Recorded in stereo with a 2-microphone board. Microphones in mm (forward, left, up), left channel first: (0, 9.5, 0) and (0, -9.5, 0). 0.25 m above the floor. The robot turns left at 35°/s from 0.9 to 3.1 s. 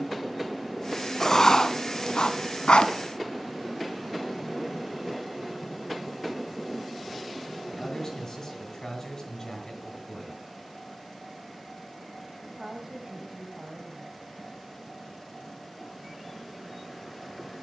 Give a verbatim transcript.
Others consist of trousers and jacket with hood. Trousers are too far away.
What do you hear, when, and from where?
1.2 s writing: 25° left (ahead or behind), 0.7 m; by 2.9 s 70° left (ahead or behind), 0.7 m
7.7 s a man speaking: 30° left (ahead or behind), 2.5 m
12.4 s a woman speaking: 40° right (ahead or behind), 1.3 m